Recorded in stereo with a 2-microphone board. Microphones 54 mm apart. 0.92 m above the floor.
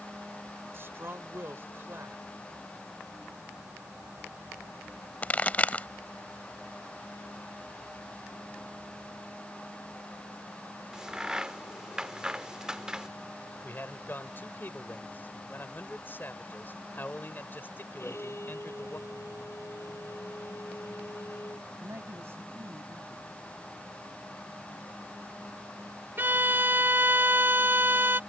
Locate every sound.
0.7 s a woman speaking: 45° right (ahead or behind)
5.2 s a pop: 30° left (ahead or behind)
10.9 s a crack: 15° right (ahead or behind)
13.6 s a man speaking: 40° left (ahead or behind)
18.0 s a violin: 50° left (ahead or behind)
21.8 s a man speaking: 50° right (ahead or behind)
26.2 s a violin: 40° right (ahead or behind)